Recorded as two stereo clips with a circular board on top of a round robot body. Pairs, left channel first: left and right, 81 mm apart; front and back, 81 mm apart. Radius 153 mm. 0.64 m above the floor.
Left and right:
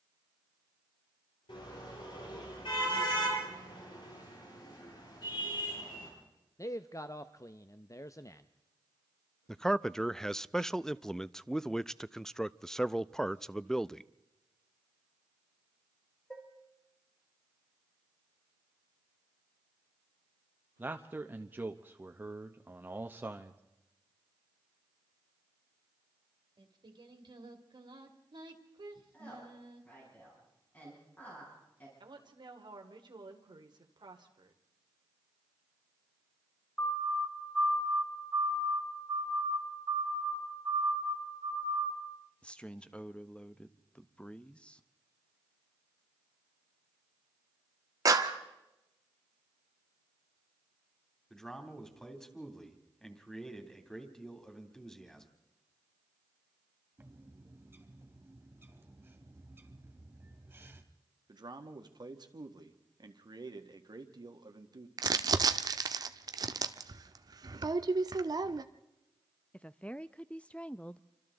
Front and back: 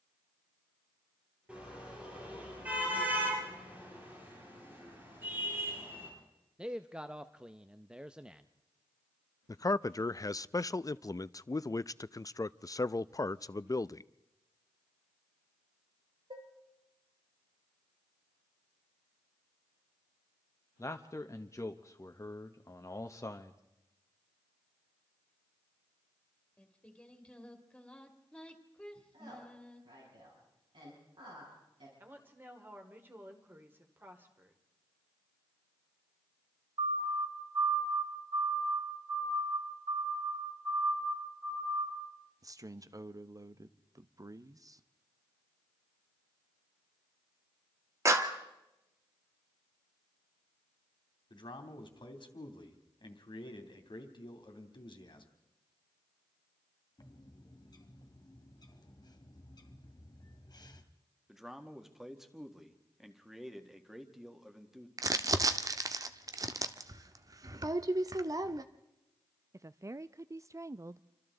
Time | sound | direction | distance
1.5 | a car horn | 105° left | 9 m
6.6 | a man speaking | 105° left | 0.9 m
9.5 | a man speaking | 10° left | 0.6 m
16.3 | dishes clattering | 170° left | 3 m
20.8 | a man speaking | 35° right | 1.1 m
26.6 | singing | 80° right | 2.5 m
29.1 | a woman speaking | 160° left | 7.5 m
32.0 | a woman speaking | 115° right | 2.5 m
36.8 | a siren | 165° left | 2.5 m
42.4 | a man speaking | 165° left | 1.0 m
48.0 | a clap | 130° right | 1.8 m
51.3 | a man speaking | 10° left | 3 m
57.0 | a bird | 30° right | 2 m
61.3 | a man speaking | 95° right | 1.9 m
65.0 | crumpling | 130° right | 0.8 m
69.5 | a woman speaking | 160° left | 0.6 m